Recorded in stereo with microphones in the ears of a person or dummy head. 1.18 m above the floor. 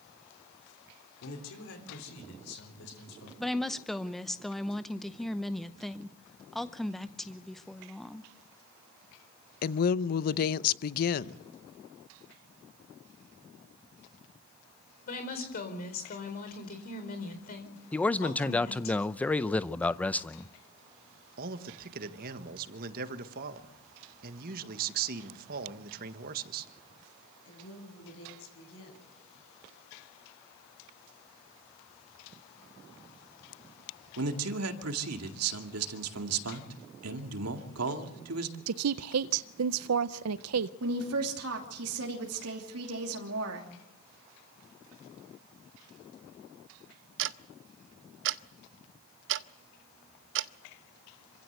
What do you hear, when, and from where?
1.2 s a man speaking: 85° left, 3.5 m; by 3.3 s 70° left (ahead or behind), 5.5 m
3.4 s a woman speaking: centre (ahead or behind), 0.8 m
9.6 s a woman speaking: 55° left (ahead or behind), 0.7 m
15.1 s a woman speaking: 50° left (ahead or behind), 4.5 m
17.9 s a man speaking: 10° left (ahead or behind), 0.6 m
21.4 s a man speaking: 50° right (ahead or behind), 1.6 m
27.4 s a woman speaking: 85° left, 9 m
34.2 s a man speaking: 90° right, 2 m
38.7 s a woman speaking: 90° right, 0.5 m
40.8 s a woman speaking: 80° right, 3 m
47.2 s ticking: 65° right (ahead or behind), 0.6 m